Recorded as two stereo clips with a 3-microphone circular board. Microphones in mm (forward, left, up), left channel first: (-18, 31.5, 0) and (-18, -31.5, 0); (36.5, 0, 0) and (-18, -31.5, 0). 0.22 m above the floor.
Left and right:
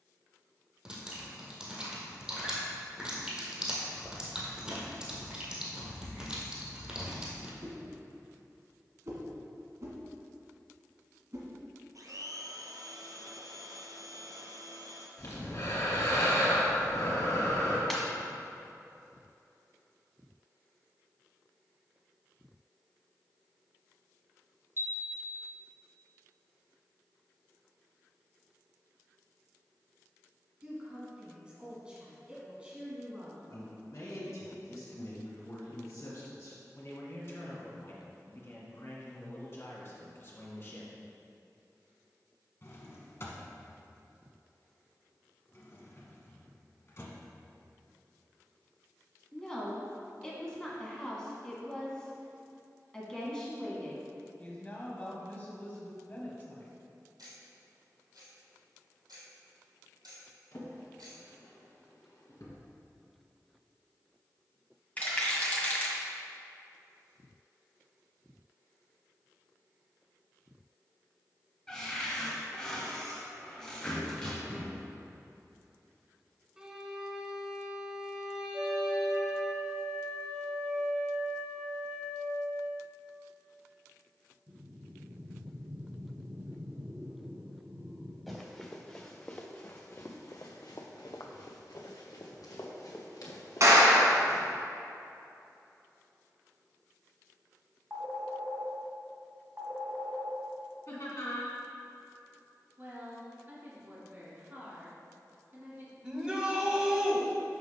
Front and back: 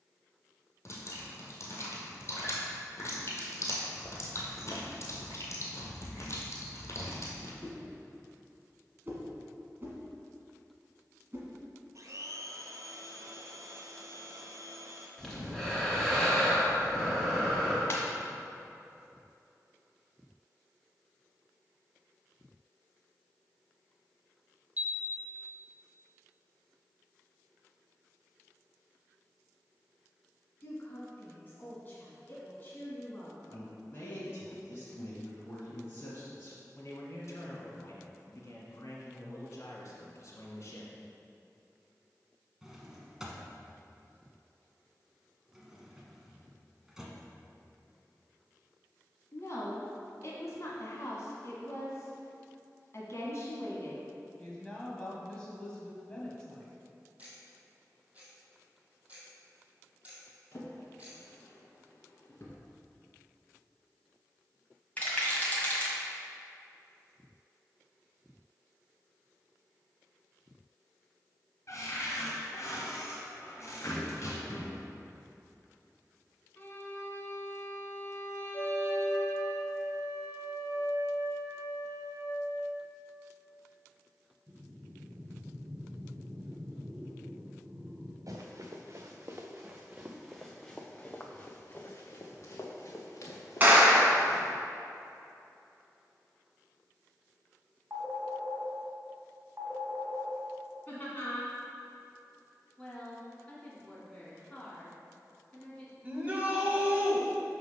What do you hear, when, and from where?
0.8 s dripping: 15° right, 1.6 m
7.6 s a whoosh: 105° right, 1.4 m
11.9 s a blender: 115° right, 0.9 m
15.2 s breathing: 110° left, 2 m
17.9 s a ringtone: straight ahead, 1.4 m
24.8 s a chime: 105° right, 1.1 m
30.6 s a woman speaking: 20° right, 1.6 m
33.5 s a man speaking: 80° left, 1.7 m
36.8 s a man speaking: 50° left, 1.7 m
42.6 s a drawer: 130° left, 1.0 m
49.3 s a woman speaking: 15° left, 1.6 m
54.4 s a woman speaking: 90° left, 1.4 m
57.2 s ticking: 85° right, 1.7 m
60.5 s a drawer: 70° left, 1.6 m
65.0 s a rattle: 60° left, 1.5 m
71.7 s a cupboard door: 15° left, 2 m
76.6 s a violin: 15° right, 0.9 m
78.5 s a flute: 5° left, 0.9 m
84.5 s breathing: 95° right, 1.0 m
88.3 s running footsteps: straight behind, 1.4 m; by 94.5 s 55° left, 2.5 m
93.6 s a clap: 95° right, 1.4 m
97.9 s a phone ringing: 145° right, 1.2 m
100.9 s laughter: 80° left, 2.0 m
102.8 s a woman speaking: 45° right, 2 m
106.0 s a shout: 145° right, 1.1 m